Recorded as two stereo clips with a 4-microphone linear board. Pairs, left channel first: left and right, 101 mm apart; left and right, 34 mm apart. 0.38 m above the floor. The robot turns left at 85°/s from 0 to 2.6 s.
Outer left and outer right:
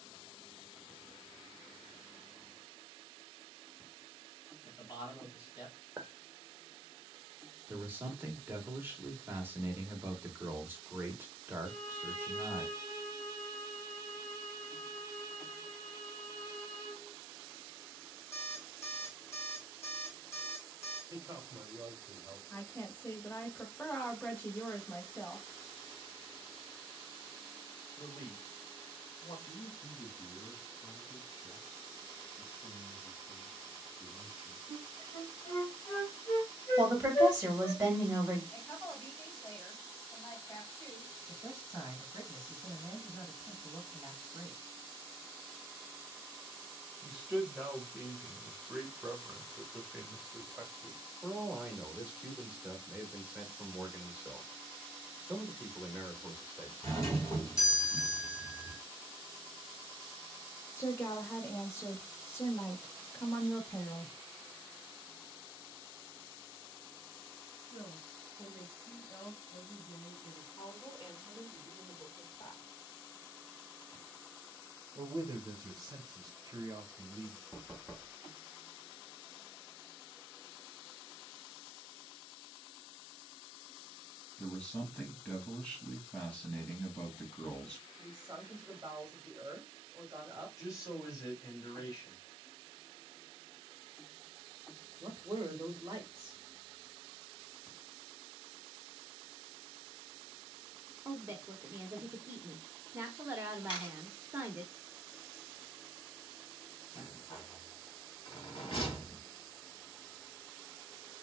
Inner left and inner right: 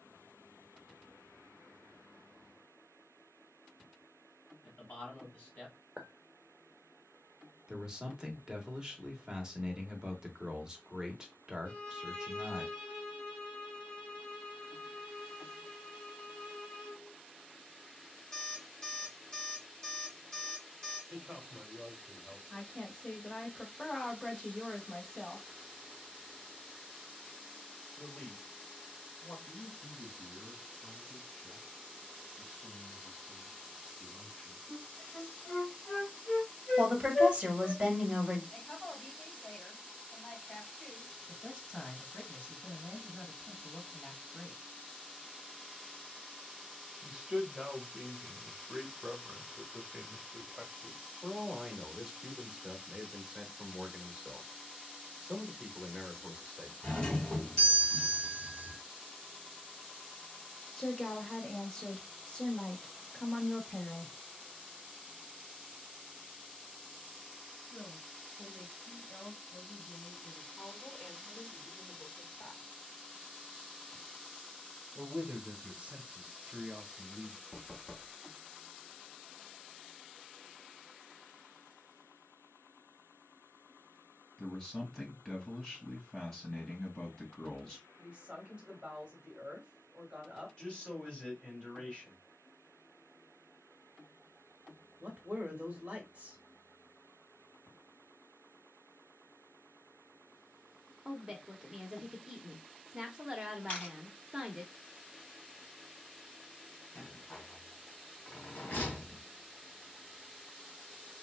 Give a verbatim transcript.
At the bottom of the step. There was something devilishly fascinating about the girl's great, dark, searching eyes. Take off my rug to help. I can't say that I prefer our bread to yours myself. Lily, what do you think is your strongest chef between the two? While the professor was bending over... A couple of evenings later, the nightcap too. The best sign of greatness is when a man does not attempt to look the next great. He stood now gazing with great reverence at the famous detective. For all I know, this Cuban stuff may have been sent from Morgan himself. So do the people in Mariposa State. Sir Galahad answered, Sir Knight, come on your peril. No, for they see else every day is as horrible as heaven read in the book of Thoth. Or whither does your senseless curiosity lead? There was something devilishly fascinating about the girls. We sunk into the bowels of the earth, or gone up? Just so is it in duration. What were those lights? Old Beck looked at me as if he could eat me, snapped the letter out of my hand, signed it.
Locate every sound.
4.6 s a man speaking: 45° left (ahead or behind), 2.5 m
6.0 s a clink: 25° right (ahead or behind), 0.7 m
7.7 s a man speaking: 20° right (ahead or behind), 0.8 m
11.7 s a violin: 30° left (ahead or behind), 2.5 m
18.3 s an alarm clock: 25° left (ahead or behind), 1.3 m
21.1 s a man speaking: 30° right (ahead or behind), 1.2 m
22.5 s a woman speaking: 20° left (ahead or behind), 0.9 m
28.0 s a man speaking: 45° left (ahead or behind), 1.7 m
29.5 s a man speaking: 50° left (ahead or behind), 2.5 m
34.7 s a flute: 25° left (ahead or behind), 1.2 m
36.8 s a woman speaking: 15° right (ahead or behind), 1.0 m
38.5 s a woman speaking: 20° left (ahead or behind), 2.5 m
41.3 s a man speaking: 35° left (ahead or behind), 2.5 m
47.0 s a man speaking: 5° right (ahead or behind), 1.0 m
51.2 s a man speaking: 15° right (ahead or behind), 0.9 m
56.8 s a doorbell: 25° left (ahead or behind), 1.6 m
60.8 s a woman speaking: 25° left (ahead or behind), 0.8 m
67.5 s a woman speaking: 40° left (ahead or behind), 2.5 m
70.6 s a woman speaking: 50° left (ahead or behind), 2 m
75.0 s a man speaking: 40° right (ahead or behind), 1.0 m
77.5 s knocking: 10° right (ahead or behind), 1.2 m
84.4 s a man speaking: 15° left (ahead or behind), 2.5 m
88.0 s a woman speaking: 20° right (ahead or behind), 1.2 m
90.6 s a man speaking: 35° left (ahead or behind), 1.5 m
95.0 s a man speaking: 30° right (ahead or behind), 1.0 m
101.0 s a woman speaking: 20° right (ahead or behind), 0.8 m
103.7 s a camera shutter: 50° left (ahead or behind), 2.5 m
107.0 s a rattle: 60° left (ahead or behind), 1.4 m